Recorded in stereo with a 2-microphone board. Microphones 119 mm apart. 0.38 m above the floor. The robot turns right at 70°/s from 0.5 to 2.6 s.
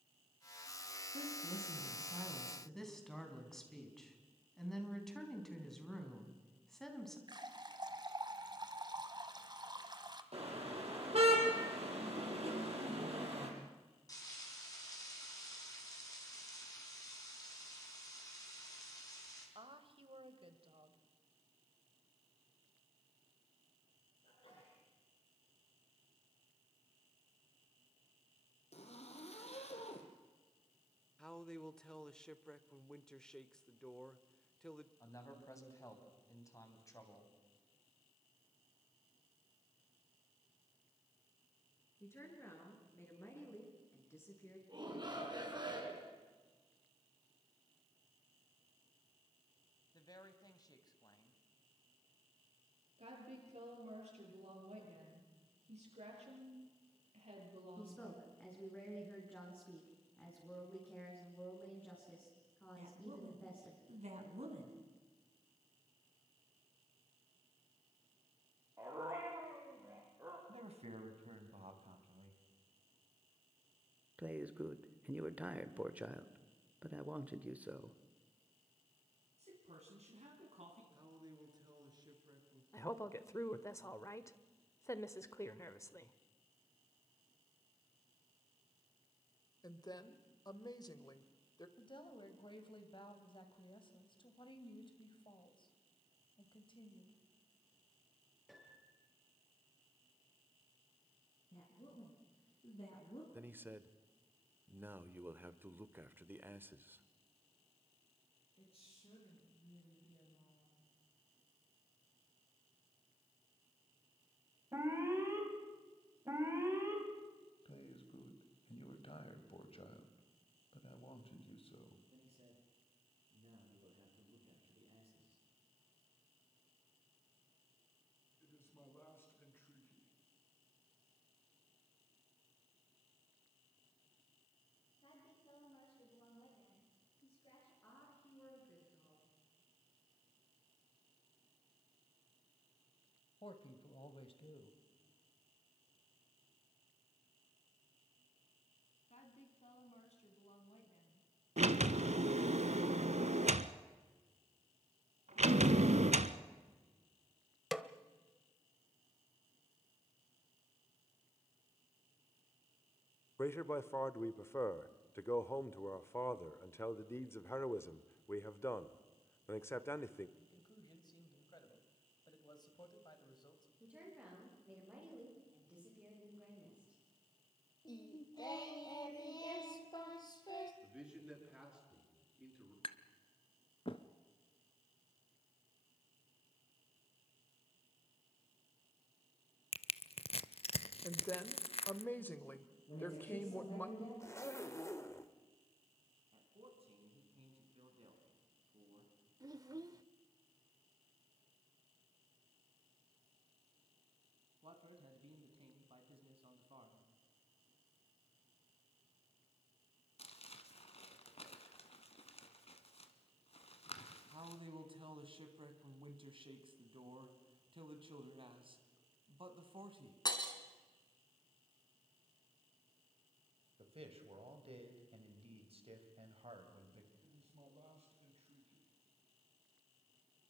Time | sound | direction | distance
1.1 | a woman speaking | 100° right | 3.5 m
7.3 | a running tap | 40° right (ahead or behind) | 1.5 m
10.3 | a car horn | 60° right (ahead or behind) | 5.5 m
14.1 | frying | 30° left (ahead or behind) | 5 m
19.6 | a woman speaking | 55° right (ahead or behind) | 1.8 m
24.2 | a sneeze | 55° left (ahead or behind) | 5.5 m
28.7 | a zipper | 65° left (ahead or behind) | 2.5 m
31.2 | a man speaking | 5° left (ahead or behind) | 0.9 m
35.0 | a man speaking | 25° left (ahead or behind) | 3 m
42.0 | a woman speaking | 25° left (ahead or behind) | 6.5 m
44.7 | a shout | 40° right (ahead or behind) | 4 m
49.9 | a woman speaking | 35° left (ahead or behind) | 2 m
53.0 | a woman speaking | 70° right (ahead or behind) | 8.5 m
57.8 | a woman speaking | 15° left (ahead or behind) | 4 m
62.8 | a woman speaking | 75° right (ahead or behind) | 4.5 m
68.8 | a dog barking | 25° right (ahead or behind) | 6 m
70.5 | a man speaking | 70° right (ahead or behind) | 2.5 m
74.2 | a man speaking | 15° right (ahead or behind) | 0.9 m
79.4 | a man speaking | 70° right (ahead or behind) | 3 m
80.9 | a man speaking | 35° right (ahead or behind) | 4.5 m
82.7 | a woman speaking | 25° left (ahead or behind) | 1.0 m
89.6 | a woman speaking | 35° left (ahead or behind) | 1.5 m
91.8 | a woman speaking | 45° left (ahead or behind) | 2.5 m
98.5 | a piano | centre (ahead or behind) | 5 m
101.5 | a woman speaking | 50° left (ahead or behind) | 4 m
103.3 | a man speaking | 20° right (ahead or behind) | 1.0 m
108.6 | a woman speaking | 55° left (ahead or behind) | 8.5 m
114.7 | an alarm | 25° right (ahead or behind) | 4 m
117.7 | a man speaking | 55° left (ahead or behind) | 2.5 m
122.1 | a man speaking | 60° right (ahead or behind) | 7.5 m
128.4 | a man speaking | 20° left (ahead or behind) | 5 m
135.0 | a woman speaking | 55° left (ahead or behind) | 8.5 m
137.8 | a woman speaking | 20° left (ahead or behind) | 6.5 m
143.4 | a man speaking | 55° left (ahead or behind) | 1.9 m
149.1 | a woman speaking | 70° left (ahead or behind) | 3 m
151.6 | a sliding door | 80° right | 0.8 m
157.7 | a snare drum | centre (ahead or behind) | 1.1 m
163.4 | a man speaking | 20° left (ahead or behind) | 0.8 m
170.4 | a man speaking | 40° left (ahead or behind) | 2.5 m
173.8 | a woman speaking | 10° right (ahead or behind) | 9 m
177.8 | singing | 35° left (ahead or behind) | 2 m
180.8 | a man speaking | 10° right (ahead or behind) | 6.5 m
182.8 | tapping | 50° left (ahead or behind) | 0.8 m
189.7 | crushing | 60° left (ahead or behind) | 0.5 m
191.0 | a woman speaking | 15° left (ahead or behind) | 1.2 m
192.9 | a woman speaking | 55° left (ahead or behind) | 8 m
194.2 | a zipper | 25° left (ahead or behind) | 1.3 m
196.3 | a man speaking | 60° right (ahead or behind) | 5 m
199.4 | a child speaking | 35° right (ahead or behind) | 0.7 m
204.6 | a man speaking | 55° right (ahead or behind) | 2.5 m
210.2 | crumpling | 60° left (ahead or behind) | 1.6 m
214.3 | a man speaking | 50° right (ahead or behind) | 2.5 m
220.2 | breaking glass | 40° left (ahead or behind) | 2.5 m
223.8 | a man speaking | 60° right (ahead or behind) | 2.5 m
227.2 | a man speaking | 65° right (ahead or behind) | 2.5 m